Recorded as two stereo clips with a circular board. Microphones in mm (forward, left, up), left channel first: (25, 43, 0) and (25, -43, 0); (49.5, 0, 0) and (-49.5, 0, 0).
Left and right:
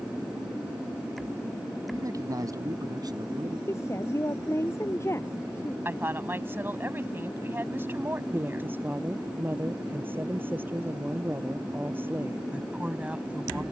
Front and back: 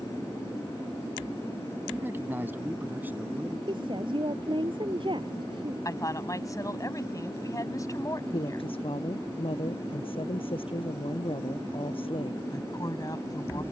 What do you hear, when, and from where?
1.9 s a man speaking: 120° right; by 3.6 s 110° right
3.7 s a woman speaking: 145° left
5.8 s a woman speaking: 35° right
8.3 s a woman speaking: 25° right
12.5 s a woman speaking: 20° right